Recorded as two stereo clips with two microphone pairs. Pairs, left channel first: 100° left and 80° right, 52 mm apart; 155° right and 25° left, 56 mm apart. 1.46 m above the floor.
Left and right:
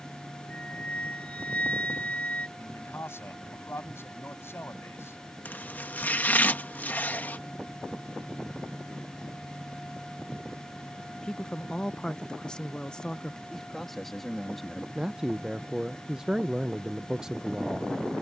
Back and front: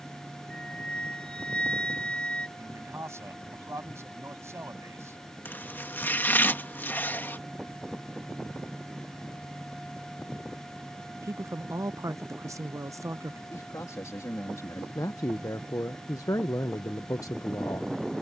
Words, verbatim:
Hassa, province of North Celebi. People from all parts of the Christian world sought her. These processes are known as Matthew, therefore, is very learned in the books of the law.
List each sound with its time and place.
0.5 s a flute: 140° left
2.6 s a man speaking: 60° left
5.5 s chopping: 150° left
11.2 s a woman speaking: 30° left
13.5 s a man speaking: 175° right
14.9 s a man speaking: 160° right